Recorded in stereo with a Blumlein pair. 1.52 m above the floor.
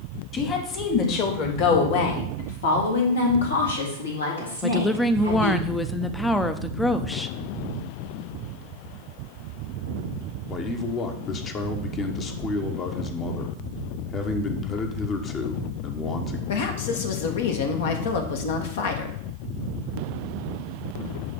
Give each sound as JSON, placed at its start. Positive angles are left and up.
{"t": 0.3, "sound": "a woman speaking", "azimuth_deg": 25, "distance_m": 1.9}
{"t": 4.6, "sound": "a woman speaking", "azimuth_deg": 10, "distance_m": 0.7}
{"t": 10.5, "sound": "a man speaking", "azimuth_deg": 30, "distance_m": 1.2}
{"t": 16.5, "sound": "a woman speaking", "azimuth_deg": 55, "distance_m": 1.4}